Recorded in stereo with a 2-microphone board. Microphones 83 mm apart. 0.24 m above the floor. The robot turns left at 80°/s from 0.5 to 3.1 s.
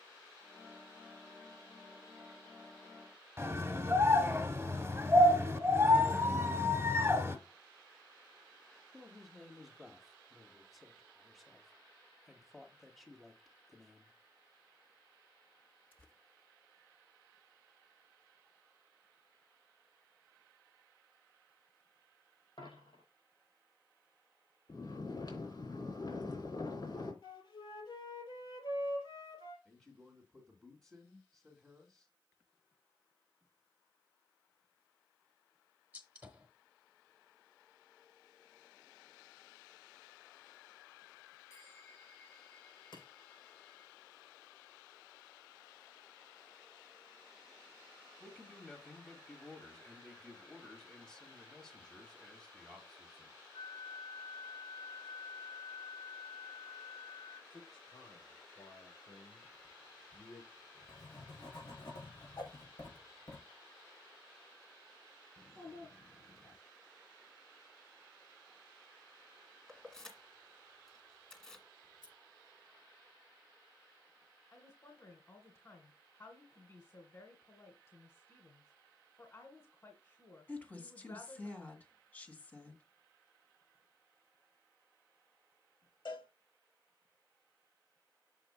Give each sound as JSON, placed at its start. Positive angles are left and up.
{"t": 3.4, "sound": "a scream", "side_deg": -35, "distance_m": 1.1}
{"t": 8.9, "sound": "a man speaking", "side_deg": 0, "distance_m": 1.2}
{"t": 15.9, "sound": "tearing paper", "side_deg": 20, "distance_m": 1.6}
{"t": 22.6, "sound": "a dropped coin", "side_deg": 80, "distance_m": 5.0}
{"t": 24.7, "sound": "snoring", "side_deg": 60, "distance_m": 3.0}
{"t": 27.2, "sound": "a flute", "side_deg": 70, "distance_m": 2.5}
{"t": 29.6, "sound": "a man speaking", "side_deg": 5, "distance_m": 2.0}
{"t": 35.9, "sound": "a gunshot", "side_deg": -20, "distance_m": 1.5}
{"t": 41.5, "sound": "a bell", "side_deg": 45, "distance_m": 2.5}
{"t": 42.9, "sound": "breaking glass", "side_deg": 75, "distance_m": 4.0}
{"t": 48.2, "sound": "a man speaking", "side_deg": 10, "distance_m": 1.5}
{"t": 53.5, "sound": "a flute", "side_deg": 75, "distance_m": 3.0}
{"t": 57.5, "sound": "a man speaking", "side_deg": 70, "distance_m": 4.5}
{"t": 59.4, "sound": "writing", "side_deg": 65, "distance_m": 4.0}
{"t": 62.4, "sound": "a whoosh", "side_deg": 55, "distance_m": 1.2}
{"t": 65.4, "sound": "a child speaking", "side_deg": 60, "distance_m": 1.5}
{"t": 69.7, "sound": "keys jangling", "side_deg": 10, "distance_m": 1.8}
{"t": 71.8, "sound": "scissors", "side_deg": 70, "distance_m": 4.0}
{"t": 74.5, "sound": "a woman speaking", "side_deg": 40, "distance_m": 1.2}
{"t": 80.5, "sound": "a woman speaking", "side_deg": 20, "distance_m": 2.0}
{"t": 86.0, "sound": "a cowbell", "side_deg": 80, "distance_m": 4.5}